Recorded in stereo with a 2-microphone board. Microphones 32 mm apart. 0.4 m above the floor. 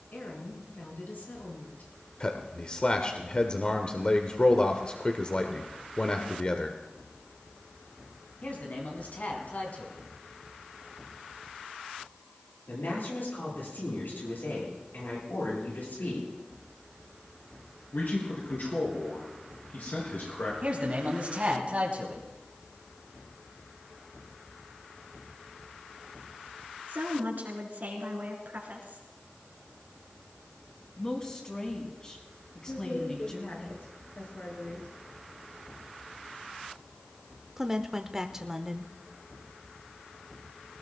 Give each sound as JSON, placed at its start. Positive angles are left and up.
{"t": 0.1, "sound": "a woman speaking", "side_deg": 70, "distance_m": 5.5}
{"t": 2.2, "sound": "a man speaking", "side_deg": 30, "distance_m": 1.2}
{"t": 8.4, "sound": "a man speaking", "side_deg": 55, "distance_m": 4.0}
{"t": 12.7, "sound": "a woman speaking", "side_deg": 80, "distance_m": 9.5}
{"t": 17.9, "sound": "a man speaking", "side_deg": 70, "distance_m": 6.0}
{"t": 20.6, "sound": "a man speaking", "side_deg": -45, "distance_m": 3.5}
{"t": 26.9, "sound": "a woman speaking", "side_deg": -65, "distance_m": 4.5}
{"t": 31.0, "sound": "a woman speaking", "side_deg": 20, "distance_m": 4.0}
{"t": 32.7, "sound": "a woman speaking", "side_deg": 70, "distance_m": 5.5}
{"t": 37.6, "sound": "a woman speaking", "side_deg": -15, "distance_m": 0.7}